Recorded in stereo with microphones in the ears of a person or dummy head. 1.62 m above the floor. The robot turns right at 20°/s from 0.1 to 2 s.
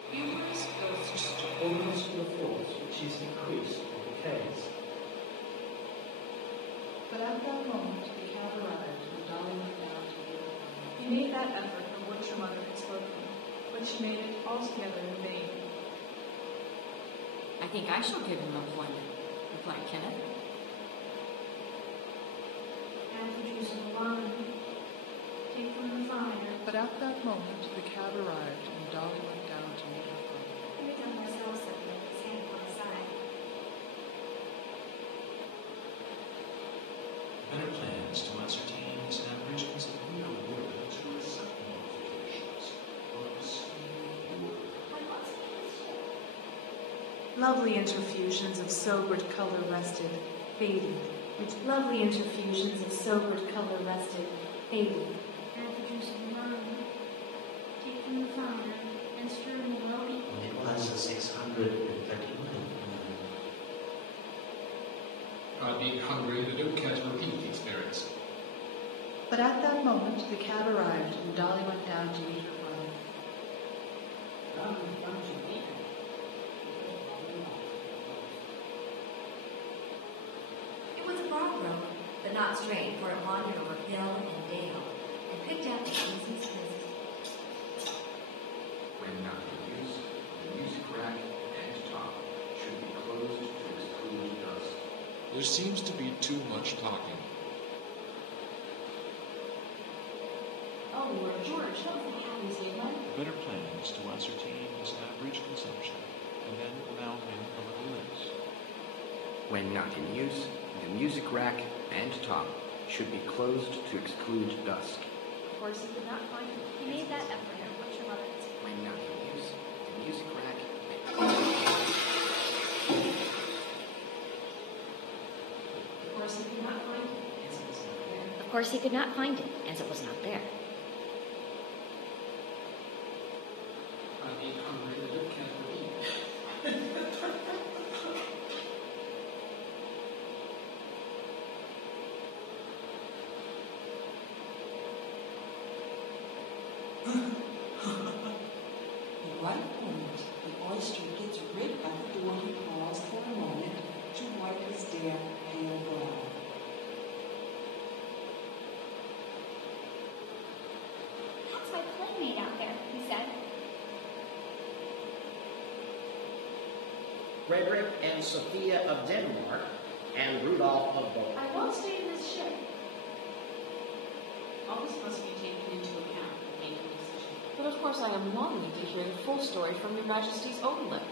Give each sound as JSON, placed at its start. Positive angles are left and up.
{"t": 0.1, "sound": "a woman speaking", "side_deg": -85, "distance_m": 1.2}
{"t": 1.6, "sound": "a man speaking", "side_deg": -5, "distance_m": 4.0}
{"t": 7.1, "sound": "a woman speaking", "side_deg": 25, "distance_m": 2.5}
{"t": 11.0, "sound": "a woman speaking", "side_deg": -15, "distance_m": 1.3}
{"t": 17.6, "sound": "a woman speaking", "side_deg": 55, "distance_m": 0.9}
{"t": 23.1, "sound": "a woman speaking", "side_deg": -40, "distance_m": 2.5}
{"t": 26.7, "sound": "a woman speaking", "side_deg": 50, "distance_m": 0.6}
{"t": 30.8, "sound": "a woman speaking", "side_deg": 40, "distance_m": 1.6}
{"t": 37.4, "sound": "a man speaking", "side_deg": 70, "distance_m": 2.5}
{"t": 40.0, "sound": "a man speaking", "side_deg": -25, "distance_m": 4.0}
{"t": 44.9, "sound": "a woman speaking", "side_deg": -30, "distance_m": 2.5}
{"t": 47.4, "sound": "a woman speaking", "side_deg": 65, "distance_m": 1.0}
{"t": 51.6, "sound": "a woman speaking", "side_deg": 25, "distance_m": 1.2}
{"t": 55.5, "sound": "a woman speaking", "side_deg": -50, "distance_m": 1.7}
{"t": 60.3, "sound": "a man speaking", "side_deg": 80, "distance_m": 2.0}
{"t": 65.6, "sound": "a man speaking", "side_deg": -45, "distance_m": 1.7}
{"t": 69.3, "sound": "a woman speaking", "side_deg": 50, "distance_m": 1.2}
{"t": 74.5, "sound": "a man speaking", "side_deg": -40, "distance_m": 2.0}
{"t": 81.0, "sound": "a woman speaking", "side_deg": -50, "distance_m": 1.3}
{"t": 85.8, "sound": "a camera shutter", "side_deg": 30, "distance_m": 3.5}
{"t": 89.0, "sound": "a man speaking", "side_deg": -5, "distance_m": 3.0}
{"t": 95.3, "sound": "a man speaking", "side_deg": -45, "distance_m": 0.8}
{"t": 100.9, "sound": "a woman speaking", "side_deg": -25, "distance_m": 0.9}
{"t": 103.1, "sound": "a man speaking", "side_deg": -5, "distance_m": 0.6}
{"t": 109.5, "sound": "a man speaking", "side_deg": 35, "distance_m": 0.6}
{"t": 115.5, "sound": "a woman speaking", "side_deg": 10, "distance_m": 1.0}
{"t": 116.8, "sound": "a woman speaking", "side_deg": 0, "distance_m": 0.7}
{"t": 118.6, "sound": "a man speaking", "side_deg": 65, "distance_m": 1.2}
{"t": 121.1, "sound": "a toilet flushing", "side_deg": 55, "distance_m": 3.0}
{"t": 126.0, "sound": "a woman speaking", "side_deg": 35, "distance_m": 4.0}
{"t": 128.4, "sound": "a woman speaking", "side_deg": 5, "distance_m": 0.6}
{"t": 134.2, "sound": "a man speaking", "side_deg": 40, "distance_m": 3.5}
{"t": 136.0, "sound": "a giggle", "side_deg": -20, "distance_m": 3.5}
{"t": 147.1, "sound": "laughter", "side_deg": 85, "distance_m": 1.8}
{"t": 149.2, "sound": "a woman speaking", "side_deg": -30, "distance_m": 1.2}
{"t": 151.8, "sound": "a woman speaking", "side_deg": 45, "distance_m": 1.4}
{"t": 161.5, "sound": "a woman speaking", "side_deg": 20, "distance_m": 1.3}
{"t": 167.5, "sound": "a man speaking", "side_deg": -50, "distance_m": 0.6}
{"t": 171.4, "sound": "a woman speaking", "side_deg": -5, "distance_m": 3.0}
{"t": 174.7, "sound": "a woman speaking", "side_deg": 5, "distance_m": 2.5}
{"t": 177.6, "sound": "a woman speaking", "side_deg": -25, "distance_m": 0.8}